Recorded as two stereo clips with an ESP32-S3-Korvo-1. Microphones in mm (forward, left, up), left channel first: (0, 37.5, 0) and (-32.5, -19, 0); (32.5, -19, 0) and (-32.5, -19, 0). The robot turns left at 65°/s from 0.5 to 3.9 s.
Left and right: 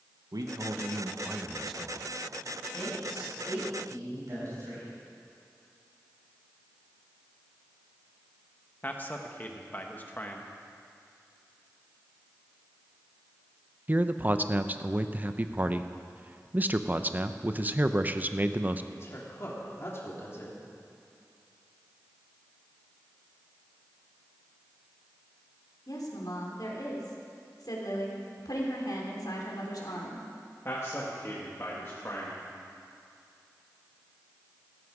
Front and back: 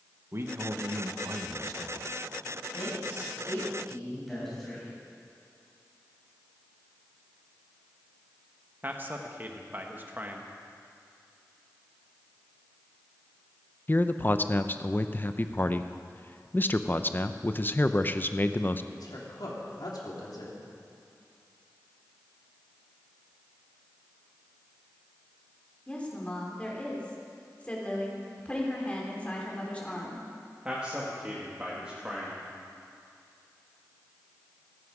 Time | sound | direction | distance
0.3 | a man speaking | 130° right | 1.4 m
2.7 | a woman speaking | 15° right | 6.5 m
8.8 | a man speaking | 120° left | 1.1 m
13.9 | a man speaking | 60° right | 0.6 m
18.9 | a woman speaking | 10° left | 3.5 m
25.9 | a woman speaking | 70° left | 3.5 m
30.6 | a man speaking | 105° left | 2 m